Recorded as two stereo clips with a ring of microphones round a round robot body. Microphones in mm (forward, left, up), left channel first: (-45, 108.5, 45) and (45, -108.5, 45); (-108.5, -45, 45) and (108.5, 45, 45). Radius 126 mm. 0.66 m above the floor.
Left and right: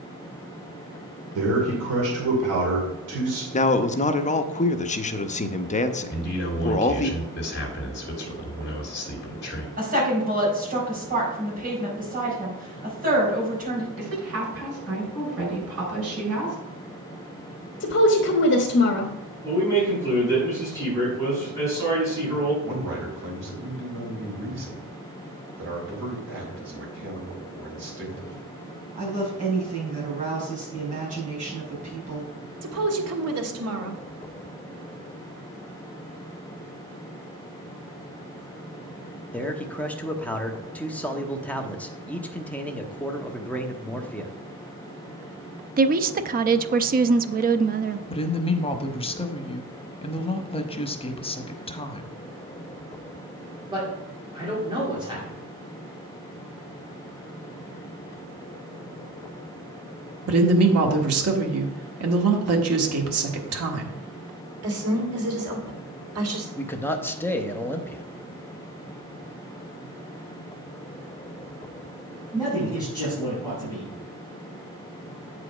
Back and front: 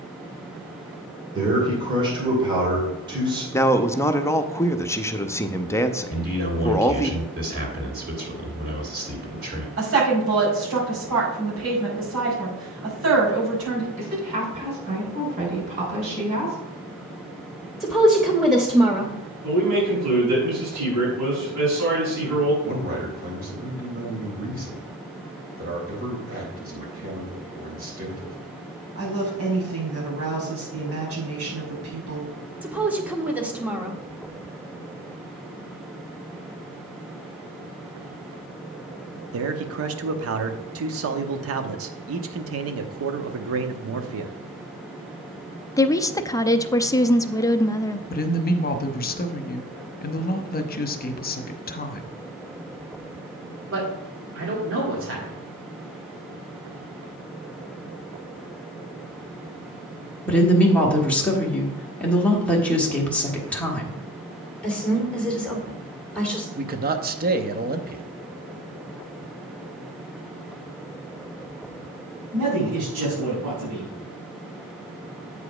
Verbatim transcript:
There he crushed to a powder two... Now it was not at all queer that she should have seen him dancing. Indeed, on one occasion, the... this happened in Switzerland when I was asleep in the train. A second bullet struck a spark from the pavement beside him. A third overturned him. Is it half past nine already, Papa? She asked. Suppose you come with us tomorrow. Well, we may conclude that Missus Tebrick was as sorry to see her old... One writer claims that we may know any reason that our every act is mechanical or instinctive. I love anything that arouses the imagination of the people. Suppose you come with us tomorrow. There he crushed to a powder two soluble tablets, each containing a quarter of a grain of morphia. They reached the cottage where Susan's widowed mother... But in the meanwhile they will discover you, and they'll not let you escape a second time. But I don't know what's happening. But in the meanwhile they'll discover you, and they'll not let you escape a second time. As soon as it is open, I shall... We could not stay at Olympia. Nothing is just what it ought to be.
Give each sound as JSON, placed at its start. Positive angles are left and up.
{"t": 1.4, "sound": "a man speaking", "azimuth_deg": -50, "distance_m": 2.5}
{"t": 3.5, "sound": "a man speaking", "azimuth_deg": 135, "distance_m": 0.7}
{"t": 6.1, "sound": "a man speaking", "azimuth_deg": 70, "distance_m": 2.0}
{"t": 9.8, "sound": "a woman speaking", "azimuth_deg": -10, "distance_m": 5.0}
{"t": 14.0, "sound": "a woman speaking", "azimuth_deg": -30, "distance_m": 5.0}
{"t": 17.8, "sound": "a woman speaking", "azimuth_deg": 110, "distance_m": 1.2}
{"t": 19.4, "sound": "a man speaking", "azimuth_deg": 10, "distance_m": 5.0}
{"t": 22.6, "sound": "a man speaking", "azimuth_deg": -30, "distance_m": 4.0}
{"t": 28.9, "sound": "a woman speaking", "azimuth_deg": -10, "distance_m": 5.0}
{"t": 32.6, "sound": "a woman speaking", "azimuth_deg": -60, "distance_m": 1.4}
{"t": 39.3, "sound": "a man speaking", "azimuth_deg": 30, "distance_m": 0.9}
{"t": 45.8, "sound": "a woman speaking", "azimuth_deg": -90, "distance_m": 0.6}
{"t": 48.1, "sound": "a woman speaking", "azimuth_deg": 170, "distance_m": 0.9}
{"t": 53.7, "sound": "a man speaking", "azimuth_deg": 0, "distance_m": 2.0}
{"t": 60.3, "sound": "a woman speaking", "azimuth_deg": -75, "distance_m": 1.5}
{"t": 64.6, "sound": "a woman speaking", "azimuth_deg": -70, "distance_m": 3.0}
{"t": 66.6, "sound": "a man speaking", "azimuth_deg": 35, "distance_m": 0.9}
{"t": 72.3, "sound": "a man speaking", "azimuth_deg": 5, "distance_m": 4.5}